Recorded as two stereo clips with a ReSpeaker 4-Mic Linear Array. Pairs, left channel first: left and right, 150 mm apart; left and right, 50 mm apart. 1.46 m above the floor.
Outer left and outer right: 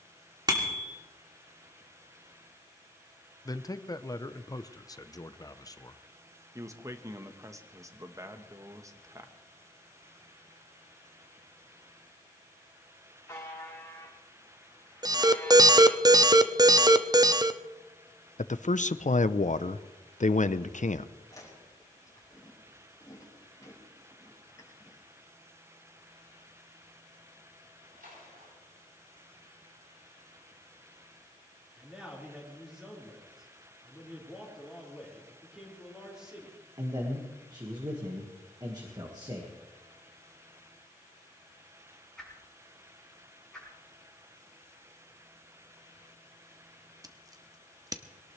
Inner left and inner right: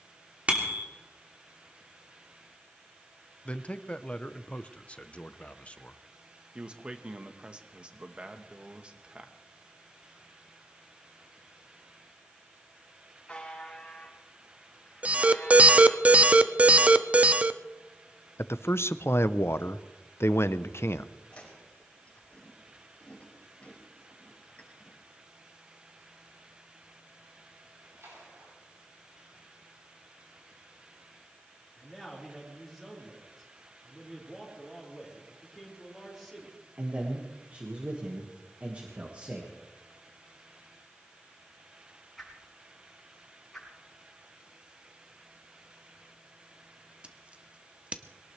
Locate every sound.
0.5 s a bicycle bell: 30° right (ahead or behind), 2.5 m
3.5 s a man speaking: 25° left (ahead or behind), 0.7 m
6.5 s a man speaking: 25° right (ahead or behind), 1.2 m
13.3 s a buzzer: 20° left (ahead or behind), 3 m
15.0 s an alarm: 25° right (ahead or behind), 0.6 m
18.4 s a man speaking: 60° left (ahead or behind), 0.6 m
21.3 s chewing: 25° left (ahead or behind), 5 m
27.8 s a splash: 80° right, 9 m
31.8 s a man speaking: 5° right (ahead or behind), 4.5 m
36.8 s a man speaking: 30° right (ahead or behind), 1.7 m
42.2 s a whoosh: 5° left (ahead or behind), 5 m
47.0 s scissors: 25° right (ahead or behind), 0.9 m